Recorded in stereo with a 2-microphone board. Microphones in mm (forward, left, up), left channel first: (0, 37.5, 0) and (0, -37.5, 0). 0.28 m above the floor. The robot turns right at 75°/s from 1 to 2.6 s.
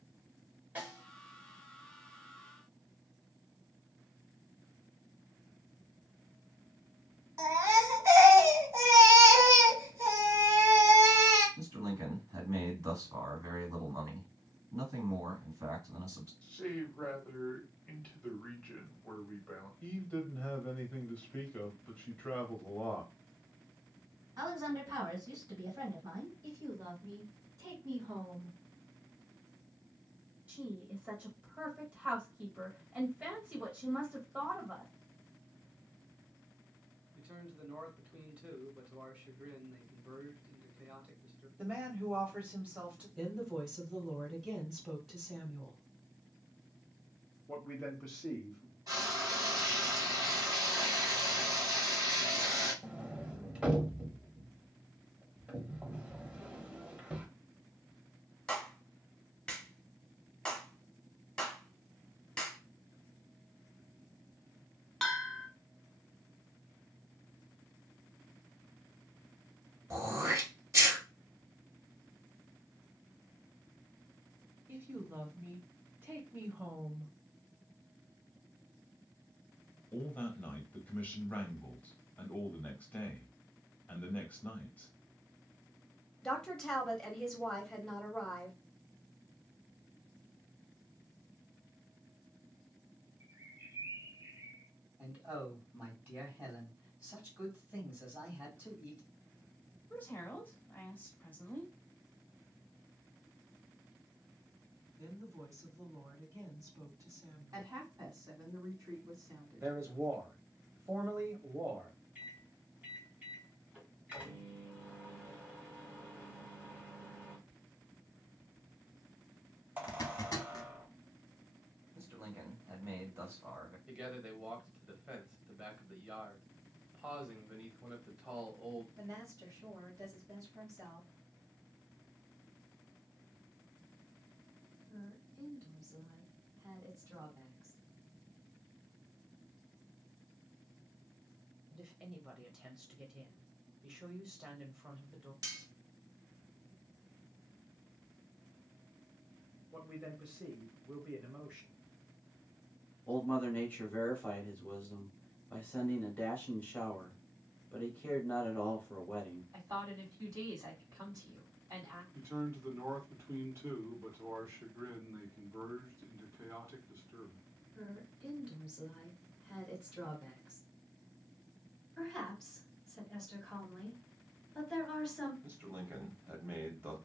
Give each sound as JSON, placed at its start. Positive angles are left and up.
{"t": 0.8, "sound": "a snare drum", "side_deg": -20, "distance_m": 1.8}
{"t": 7.4, "sound": "a baby crying", "side_deg": -40, "distance_m": 1.1}
{"t": 11.6, "sound": "a man speaking", "side_deg": -55, "distance_m": 2.5}
{"t": 16.4, "sound": "a man speaking", "side_deg": 15, "distance_m": 1.4}
{"t": 19.8, "sound": "a man speaking", "side_deg": 15, "distance_m": 1.0}
{"t": 24.4, "sound": "a woman speaking", "side_deg": -60, "distance_m": 2.0}
{"t": 26.4, "sound": "a woman speaking", "side_deg": -55, "distance_m": 1.9}
{"t": 30.5, "sound": "a woman speaking", "side_deg": -20, "distance_m": 1.5}
{"t": 37.1, "sound": "a man speaking", "side_deg": -20, "distance_m": 0.9}
{"t": 41.6, "sound": "a woman speaking", "side_deg": -20, "distance_m": 1.1}
{"t": 43.2, "sound": "a woman speaking", "side_deg": -5, "distance_m": 1.7}
{"t": 47.5, "sound": "a man speaking", "side_deg": 10, "distance_m": 0.9}
{"t": 48.9, "sound": "frying", "side_deg": -50, "distance_m": 1.6}
{"t": 52.8, "sound": "a sliding door", "side_deg": -15, "distance_m": 0.6}
{"t": 58.5, "sound": "a clap", "side_deg": 15, "distance_m": 0.9}
{"t": 65.0, "sound": "a bell", "side_deg": 5, "distance_m": 0.7}
{"t": 69.9, "sound": "throat clearing", "side_deg": -45, "distance_m": 1.2}
{"t": 74.7, "sound": "a woman speaking", "side_deg": -25, "distance_m": 1.0}
{"t": 79.9, "sound": "a man speaking", "side_deg": 20, "distance_m": 1.0}
{"t": 86.2, "sound": "a woman speaking", "side_deg": 5, "distance_m": 1.0}
{"t": 93.2, "sound": "a bird", "side_deg": -45, "distance_m": 0.6}
{"t": 95.0, "sound": "a man speaking", "side_deg": -25, "distance_m": 1.8}
{"t": 99.9, "sound": "a woman speaking", "side_deg": 25, "distance_m": 1.0}
{"t": 105.0, "sound": "a woman speaking", "side_deg": -50, "distance_m": 2.0}
{"t": 107.5, "sound": "a woman speaking", "side_deg": -50, "distance_m": 2.0}
{"t": 109.6, "sound": "a man speaking", "side_deg": -35, "distance_m": 1.1}
{"t": 112.2, "sound": "a microwave", "side_deg": -20, "distance_m": 1.8}
{"t": 117.5, "sound": "a squeak", "side_deg": -20, "distance_m": 0.7}
{"t": 119.9, "sound": "a zipper", "side_deg": 60, "distance_m": 0.6}
{"t": 122.0, "sound": "a man speaking", "side_deg": -30, "distance_m": 1.2}
{"t": 123.9, "sound": "a man speaking", "side_deg": -15, "distance_m": 1.1}
{"t": 129.0, "sound": "a woman speaking", "side_deg": -50, "distance_m": 1.8}
{"t": 134.9, "sound": "a woman speaking", "side_deg": -45, "distance_m": 2.0}
{"t": 141.7, "sound": "a woman speaking", "side_deg": -10, "distance_m": 1.0}
{"t": 145.4, "sound": "cutlery clinking", "side_deg": -55, "distance_m": 0.9}
{"t": 149.7, "sound": "a man speaking", "side_deg": -15, "distance_m": 1.0}
{"t": 153.1, "sound": "a man speaking", "side_deg": 20, "distance_m": 1.1}
{"t": 159.5, "sound": "a woman speaking", "side_deg": -50, "distance_m": 2.0}
{"t": 162.1, "sound": "a man speaking", "side_deg": -40, "distance_m": 1.7}
{"t": 167.8, "sound": "a woman speaking", "side_deg": -5, "distance_m": 1.6}
{"t": 172.0, "sound": "a woman speaking", "side_deg": 5, "distance_m": 1.9}
{"t": 175.4, "sound": "a man speaking", "side_deg": -25, "distance_m": 1.0}